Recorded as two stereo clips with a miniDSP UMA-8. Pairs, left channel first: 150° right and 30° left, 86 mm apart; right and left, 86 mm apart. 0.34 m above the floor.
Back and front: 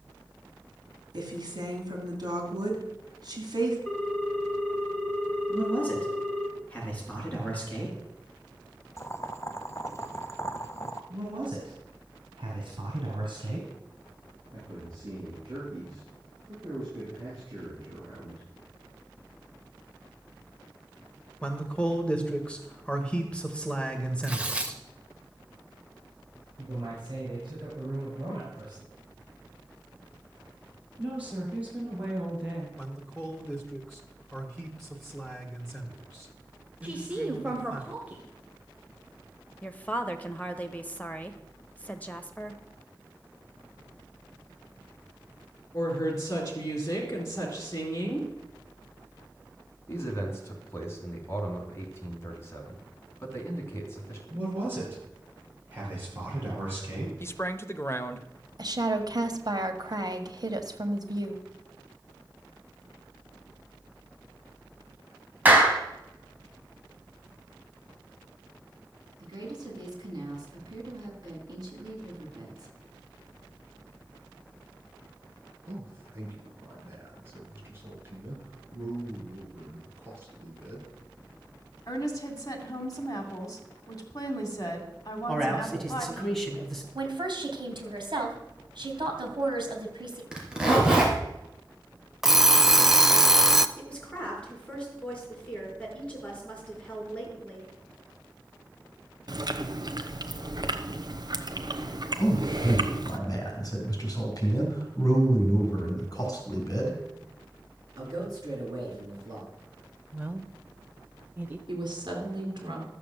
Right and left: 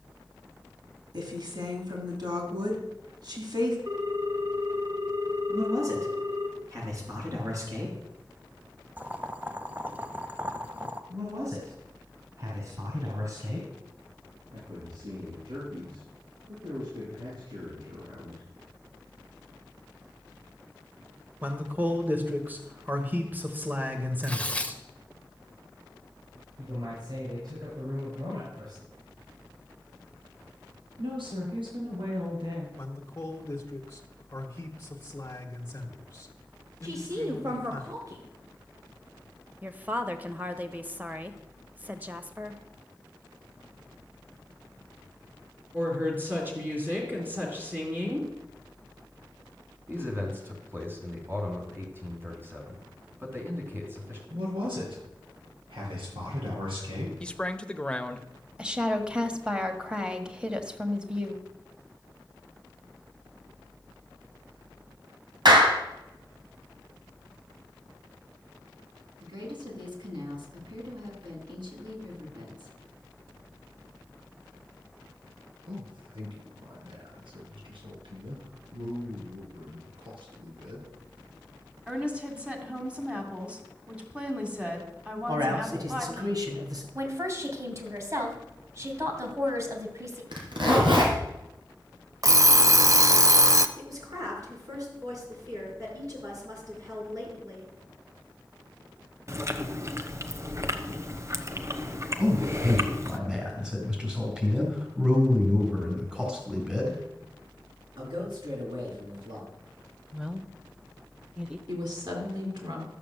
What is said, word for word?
If he sang from the dogwood, she faith. What was it? Had they spotted our escape? What was it? Had they spotted our escape? I couldn't see any turkeys, but there was good pasturage around. When the coal districts are heaps of slag and cinders. People might say they took up the room of grown-up person. No, sir, he's been away all day. When the coal districts are heaps of slag and cinders. She's seen you from her pocket. Your father can hardly be sorry, said Jasper. Or heard such music and such singing. These events took place in the autumn of eighteen thirty-seven, but they indicate sufficient. What was it? Have they spotted our escape? He sprang to the ground. A shadow cast by our crag hid us from his view. The greatest of these canals appear to have been anciently riverbeds. Oh, thank you, my dad, said Mister Saltina, rolling over the costly bed. Ernest had sent home some apples, which plainly said, I want or else it is the secretion of the... When first she came to herself, she thought the horrors of the precinct. It was Kraft who first voiced the fear that each of us must have held latently. Oh, hey, my man, said Mister Saltina, rolling over in the costly bed. A goat strayed away from the flock. Well, it, it was suddenly drunk.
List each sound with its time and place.
1.1 s a woman speaking: 60° left, 3 m
3.9 s a ringtone: 130° left, 1.6 m
5.5 s a man speaking: 135° left, 5 m
9.0 s boiling: 160° left, 0.9 m
11.1 s a man speaking: 50° left, 3.5 m
14.5 s a man speaking: 80° left, 6 m
21.4 s a man speaking: 140° left, 1.4 m
24.2 s tearing paper: 30° right, 1.1 m
26.6 s a man speaking: 65° left, 6.5 m
31.0 s a woman speaking: 105° left, 6 m
32.8 s a man speaking: 70° right, 1.4 m
36.8 s a woman speaking: 95° left, 1.6 m
39.6 s a woman speaking: 145° left, 1.2 m
45.7 s a woman speaking: 155° left, 4 m
49.9 s a man speaking: 150° left, 3.5 m
54.3 s a man speaking: 95° left, 7.5 m
57.2 s a man speaking: 155° right, 0.9 m
58.6 s a woman speaking: 10° left, 1.4 m
65.5 s a clap: 95° left, 2.5 m
69.2 s a woman speaking: 70° left, 4 m
75.7 s a man speaking: 90° left, 4.5 m
81.9 s a woman speaking: 165° left, 2.5 m
85.3 s a man speaking: 125° left, 3 m
87.0 s a woman speaking: 40° left, 3 m
90.3 s a zipper: 110° left, 3 m
92.2 s an alarm clock: 115° left, 0.7 m
93.8 s a woman speaking: 130° left, 5.5 m
99.3 s chewing: 40° left, 1.0 m
102.2 s a man speaking: 170° left, 3.5 m
108.0 s a man speaking: 75° left, 5.5 m
110.1 s a woman speaking: 25° left, 0.9 m
111.7 s a woman speaking: 60° left, 4 m